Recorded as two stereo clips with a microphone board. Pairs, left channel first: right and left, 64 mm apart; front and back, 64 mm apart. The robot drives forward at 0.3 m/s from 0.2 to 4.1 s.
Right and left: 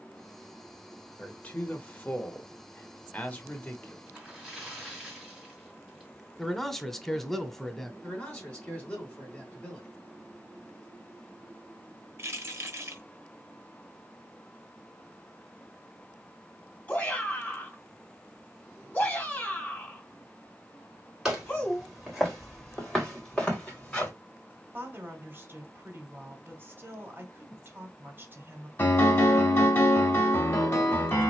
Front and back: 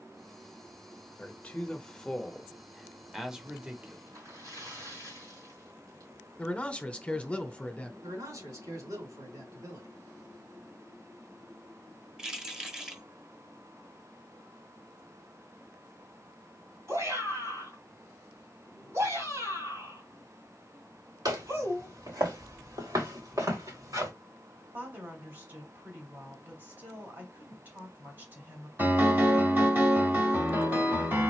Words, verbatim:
or to the full as ridiculous. The rhinoceros cares little for adapt. The rhinoceros cares little for adaptability. Father understood pretty well, but still I couldn't talk much to him.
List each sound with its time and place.
1.2 s a man speaking: 45° right, 1.1 m; by 4.0 s 130° right, 1.0 m
4.1 s a splash: straight behind, 3.5 m
6.4 s a man speaking: 15° right, 0.8 m
8.0 s a man speaking: 165° right, 3.5 m
12.2 s keys jangling: 105° left, 1.1 m
16.9 s a shout: 150° right, 3 m
21.2 s footsteps: 175° left, 3.5 m; by 24.1 s 160° right, 3.5 m
24.7 s a woman speaking: 130° left, 2 m
28.8 s a piano: 130° right, 1.3 m